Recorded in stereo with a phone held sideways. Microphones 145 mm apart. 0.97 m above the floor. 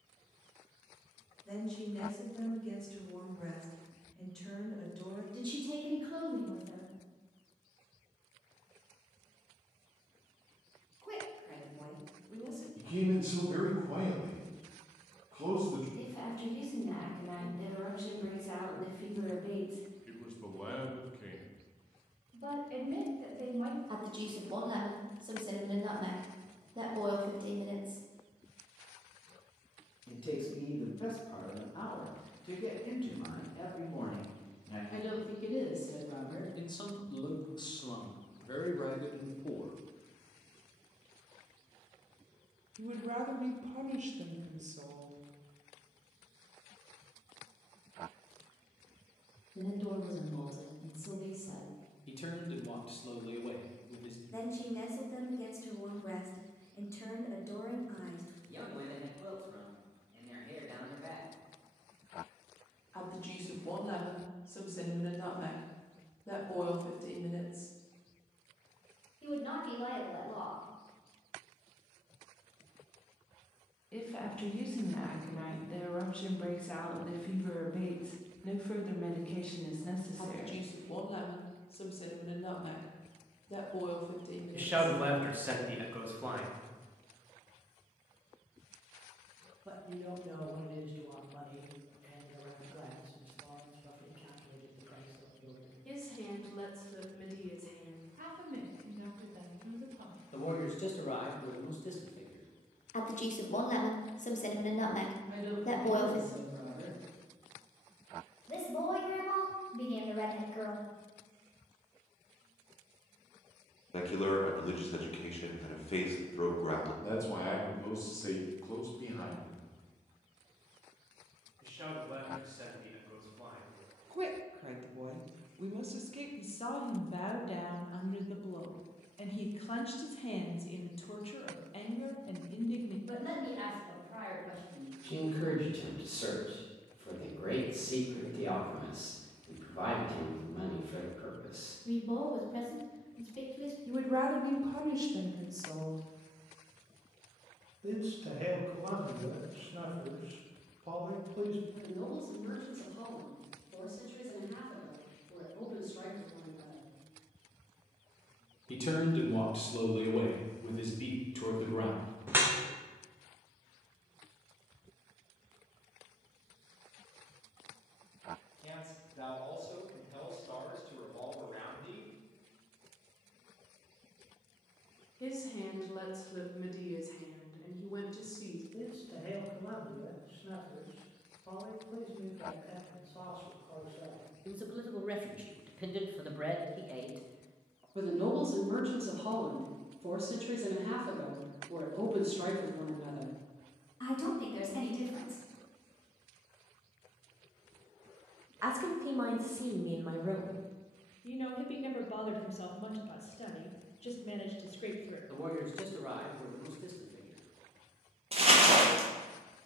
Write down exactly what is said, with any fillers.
Then she nestled them against her warm breast and turned adoring. Did she take any clothing with her? Quick, cried the boy. We listen. He came in so very quietly. Closed the door. If after using the aconite the eruption breaks out and the fever abates. It was the lad that came. But admit that they might add the juice of one lemon, some cinnamon and nutmeg. Let boil fifteen minutes. It takes me the best part of an hour to get into mine every morning. I don't think it is, said Robert. In some local slum, very ragged and poor. You would rather be punished than consoled. Then the door was unbolted, and Sylvie said, he turned and walked slowly away. With his then she nestled them against her warm breast and turned adoring eyes. Young women in quilts from, and their hair down their back. Add the juice of one lemon, some cinnamon and nutmeg. Let boil fifteen minutes. He would not be liable at law. If after using the aconite the eruption breaks out and the fever abates, no further medication is necessary. Add the juice of one lemon, some cinnamon and nutmeg. Let boil fifteen minutes. A shout of laughter sent the echoes flying. But you don't know what it is you want money and around the glass and small and roughly calculated the price of the order. His hand let slip Medea's hand. Half a minute conducted them through the pump. The warriors just arrived with the most distant figure. Add the juice of one lemon, some cinnamon and nutmeg. Let boil fifteen. This boy, Grandma? Began the redhead girl. Secular and religious education and a faith throat grapple. That's why I propose to say close behind him. A shout of laughter sent the echoes flying. Quick, cried the boy. We must escape. He saw him bow down under the blow, and he clenched his hands in the torture of anger and indignation. But let me ask a prior question. She encouraged him to search for the great secret of the alchemists and provided him with money for the purpose. Rebo was present. You would rather be punished than consoled. This to have Columbia snuffers. Polly, please. The nobles and merchants of Holland, four centuries and a half ago, were at open strife with one another. He turned and walked slowly away, with his beak toward the ground. Canst thou also compel stars to revolve around thee? His hand let slip Medea's hand, and he went to see. This to hail Columbia, snuffers. Polly, please move that cup and saucer close up. It was a political refuge, dependent for the bread he ate. For the nobles and merchants of Holland, four centuries and a half ago, were at open strife with one another. I don't think there's any difference. Ask him if he minds seeing me in my room. You know, Hippie never bothered himself much about study. Just managed to scrape through. The warriors just arrived were the most distant figure.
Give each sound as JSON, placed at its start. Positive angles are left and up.
{"t": 1.4, "sound": "a woman speaking", "side_deg": 5, "distance_m": 2.0}
{"t": 5.3, "sound": "a woman speaking", "side_deg": -35, "distance_m": 1.6}
{"t": 11.0, "sound": "a woman speaking", "side_deg": 0, "distance_m": 1.5}
{"t": 12.8, "sound": "a man speaking", "side_deg": -40, "distance_m": 0.8}
{"t": 15.9, "sound": "a woman speaking", "side_deg": 25, "distance_m": 1.6}
{"t": 20.1, "sound": "a man speaking", "side_deg": 10, "distance_m": 0.6}
{"t": 22.3, "sound": "a woman speaking", "side_deg": -80, "distance_m": 1.3}
{"t": 23.9, "sound": "a woman speaking", "side_deg": -35, "distance_m": 0.8}
{"t": 30.1, "sound": "a man speaking", "side_deg": 35, "distance_m": 1.1}
{"t": 34.9, "sound": "a woman speaking", "side_deg": 55, "distance_m": 1.2}
{"t": 36.5, "sound": "a man speaking", "side_deg": 30, "distance_m": 0.5}
{"t": 42.8, "sound": "a woman speaking", "side_deg": -55, "distance_m": 0.6}
{"t": 49.5, "sound": "a woman speaking", "side_deg": 35, "distance_m": 1.1}
{"t": 52.1, "sound": "a man speaking", "side_deg": 45, "distance_m": 0.6}
{"t": 54.3, "sound": "a woman speaking", "side_deg": 20, "distance_m": 0.8}
{"t": 58.4, "sound": "a man speaking", "side_deg": -20, "distance_m": 1.4}
{"t": 62.9, "sound": "a woman speaking", "side_deg": 15, "distance_m": 1.2}
{"t": 69.2, "sound": "a woman speaking", "side_deg": 40, "distance_m": 1.2}
{"t": 73.9, "sound": "a woman speaking", "side_deg": 10, "distance_m": 0.8}
{"t": 80.2, "sound": "a woman speaking", "side_deg": 45, "distance_m": 0.7}
{"t": 84.5, "sound": "a man speaking", "side_deg": -15, "distance_m": 0.7}
{"t": 89.7, "sound": "a man speaking", "side_deg": -10, "distance_m": 1.1}
{"t": 95.8, "sound": "a woman speaking", "side_deg": 5, "distance_m": 1.1}
{"t": 98.2, "sound": "a woman speaking", "side_deg": -75, "distance_m": 0.9}
{"t": 100.3, "sound": "a man speaking", "side_deg": 55, "distance_m": 0.8}
{"t": 102.9, "sound": "a woman speaking", "side_deg": 60, "distance_m": 0.6}
{"t": 105.3, "sound": "a woman speaking", "side_deg": -50, "distance_m": 1.8}
{"t": 108.5, "sound": "a woman speaking", "side_deg": 30, "distance_m": 0.9}
{"t": 113.9, "sound": "a man speaking", "side_deg": 45, "distance_m": 0.7}
{"t": 117.0, "sound": "a man speaking", "side_deg": 20, "distance_m": 1.0}
{"t": 121.6, "sound": "a man speaking", "side_deg": -25, "distance_m": 1.2}
{"t": 124.1, "sound": "a woman speaking", "side_deg": -45, "distance_m": 0.5}
{"t": 126.4, "sound": "a woman speaking", "side_deg": 45, "distance_m": 0.6}
{"t": 133.1, "sound": "a man speaking", "side_deg": -60, "distance_m": 1.4}
{"t": 135.0, "sound": "a man speaking", "side_deg": 40, "distance_m": 1.2}
{"t": 141.8, "sound": "a woman speaking", "side_deg": 50, "distance_m": 1.4}
{"t": 143.9, "sound": "a woman speaking", "side_deg": -25, "distance_m": 0.6}
{"t": 147.8, "sound": "a man speaking", "side_deg": -50, "distance_m": 1.0}
{"t": 151.7, "sound": "a woman speaking", "side_deg": 35, "distance_m": 1.2}
{"t": 158.7, "sound": "a man speaking", "side_deg": 45, "distance_m": 0.7}
{"t": 162.3, "sound": "dripping", "side_deg": -15, "distance_m": 0.6}
{"t": 168.6, "sound": "a man speaking", "side_deg": 45, "distance_m": 1.4}
{"t": 175.2, "sound": "a woman speaking", "side_deg": 25, "distance_m": 0.7}
{"t": 178.7, "sound": "a man speaking", "side_deg": 15, "distance_m": 1.1}
{"t": 184.4, "sound": "a man speaking", "side_deg": -10, "distance_m": 0.6}
{"t": 187.9, "sound": "a woman speaking", "side_deg": -45, "distance_m": 1.0}
{"t": 194.0, "sound": "a woman speaking", "side_deg": 20, "distance_m": 1.3}
{"t": 198.6, "sound": "a woman speaking", "side_deg": -20, "distance_m": 0.6}
{"t": 201.2, "sound": "a woman speaking", "side_deg": 50, "distance_m": 0.6}
{"t": 205.3, "sound": "a man speaking", "side_deg": -10, "distance_m": 0.9}
{"t": 208.3, "sound": "crumpling", "side_deg": -45, "distance_m": 0.6}